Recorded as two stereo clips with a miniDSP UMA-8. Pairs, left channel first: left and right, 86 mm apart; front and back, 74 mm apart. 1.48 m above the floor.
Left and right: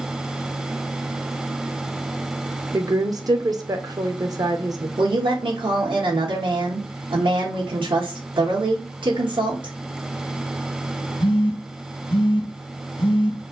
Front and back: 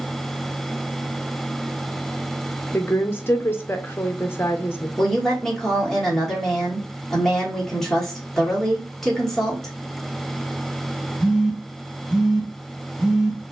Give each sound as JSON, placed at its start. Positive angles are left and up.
{"t": 2.7, "sound": "a woman speaking", "azimuth_deg": -55, "distance_m": 0.8}
{"t": 5.0, "sound": "a woman speaking", "azimuth_deg": -85, "distance_m": 1.8}
{"t": 11.2, "sound": "a phone buzzing", "azimuth_deg": 100, "distance_m": 1.6}